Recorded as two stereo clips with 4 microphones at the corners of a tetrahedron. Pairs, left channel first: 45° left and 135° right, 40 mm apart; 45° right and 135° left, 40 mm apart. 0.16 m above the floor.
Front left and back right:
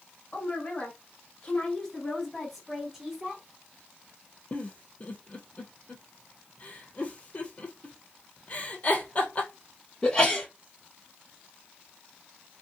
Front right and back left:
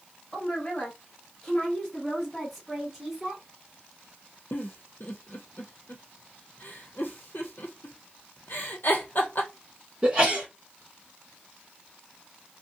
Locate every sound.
0.3 s a woman speaking: 10° left, 1.7 m; by 3.4 s 170° right, 1.3 m
4.5 s a giggle: 10° right, 0.9 m
10.0 s a sneeze: 105° left, 1.2 m